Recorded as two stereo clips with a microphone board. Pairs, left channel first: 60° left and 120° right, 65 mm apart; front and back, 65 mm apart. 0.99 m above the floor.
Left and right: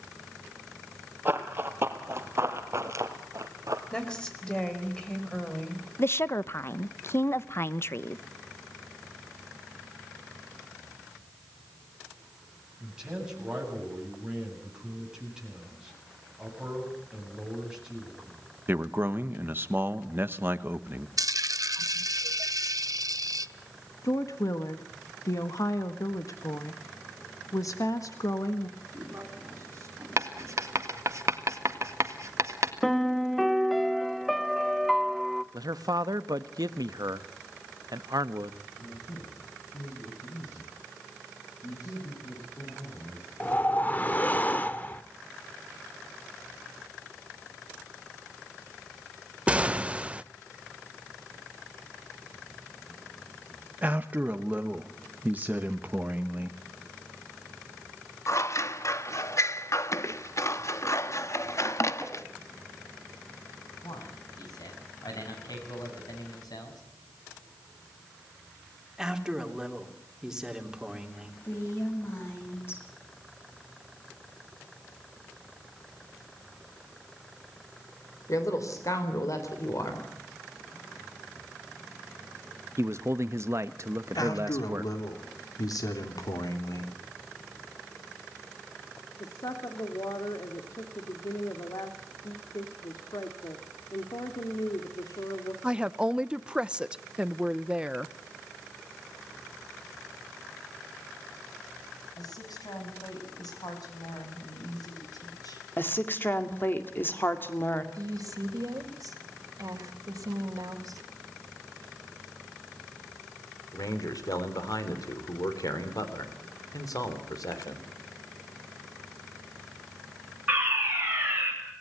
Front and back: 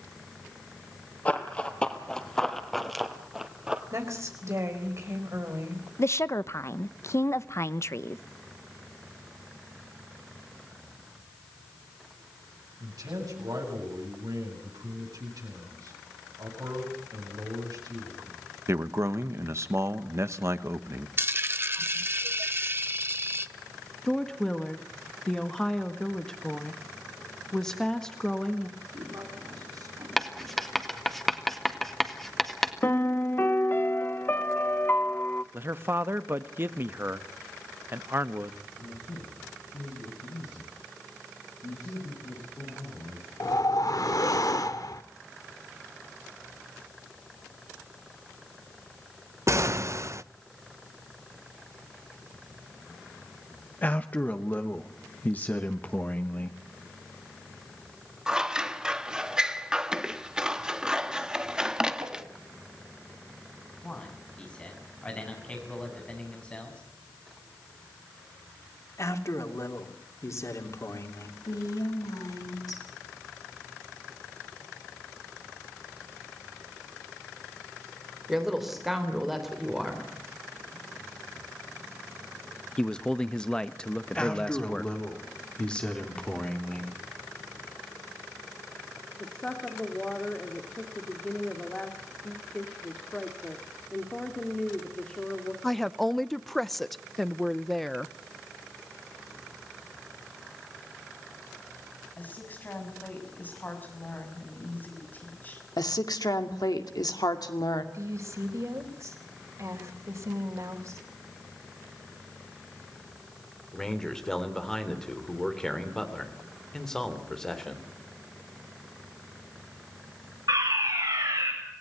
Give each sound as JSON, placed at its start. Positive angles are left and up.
{"t": 1.2, "sound": "running footsteps", "azimuth_deg": -65, "distance_m": 2.0}
{"t": 3.9, "sound": "a woman speaking", "azimuth_deg": 135, "distance_m": 4.5}
{"t": 6.0, "sound": "a woman speaking", "azimuth_deg": 25, "distance_m": 0.6}
{"t": 12.8, "sound": "a man speaking", "azimuth_deg": 160, "distance_m": 8.0}
{"t": 18.7, "sound": "a man speaking", "azimuth_deg": -165, "distance_m": 1.2}
{"t": 21.2, "sound": "a dropped coin", "azimuth_deg": -130, "distance_m": 0.8}
{"t": 24.0, "sound": "a woman speaking", "azimuth_deg": 80, "distance_m": 1.6}
{"t": 28.8, "sound": "a woman speaking", "azimuth_deg": -165, "distance_m": 8.5}
{"t": 30.2, "sound": "writing", "azimuth_deg": -90, "distance_m": 1.9}
{"t": 32.8, "sound": "a piano", "azimuth_deg": -30, "distance_m": 0.6}
{"t": 35.5, "sound": "a man speaking", "azimuth_deg": -125, "distance_m": 0.9}
{"t": 38.8, "sound": "a man speaking", "azimuth_deg": 30, "distance_m": 9.5}
{"t": 43.4, "sound": "a whoosh", "azimuth_deg": 0, "distance_m": 1.1}
{"t": 49.5, "sound": "an explosion", "azimuth_deg": 175, "distance_m": 0.6}
{"t": 53.8, "sound": "a man speaking", "azimuth_deg": -60, "distance_m": 1.0}
{"t": 58.3, "sound": "scissors", "azimuth_deg": 100, "distance_m": 1.0}
{"t": 62.0, "sound": "tapping", "azimuth_deg": 160, "distance_m": 5.0}
{"t": 63.8, "sound": "a man speaking", "azimuth_deg": 70, "distance_m": 6.5}
{"t": 69.0, "sound": "a man speaking", "azimuth_deg": -40, "distance_m": 3.0}
{"t": 71.4, "sound": "a woman speaking", "azimuth_deg": 10, "distance_m": 7.0}
{"t": 78.3, "sound": "a woman speaking", "azimuth_deg": 95, "distance_m": 3.5}
{"t": 82.8, "sound": "a man speaking", "azimuth_deg": -80, "distance_m": 0.8}
{"t": 84.2, "sound": "a man speaking", "azimuth_deg": 75, "distance_m": 3.0}
{"t": 89.2, "sound": "a woman speaking", "azimuth_deg": 75, "distance_m": 2.0}
{"t": 95.6, "sound": "a woman speaking", "azimuth_deg": -85, "distance_m": 0.7}
{"t": 102.2, "sound": "a woman speaking", "azimuth_deg": 60, "distance_m": 6.5}
{"t": 105.8, "sound": "a woman speaking", "azimuth_deg": 5, "distance_m": 2.0}
{"t": 107.9, "sound": "a woman speaking", "azimuth_deg": -145, "distance_m": 3.5}
{"t": 113.7, "sound": "a man speaking", "azimuth_deg": 80, "distance_m": 3.0}
{"t": 120.5, "sound": "a fire alarm", "azimuth_deg": 175, "distance_m": 7.5}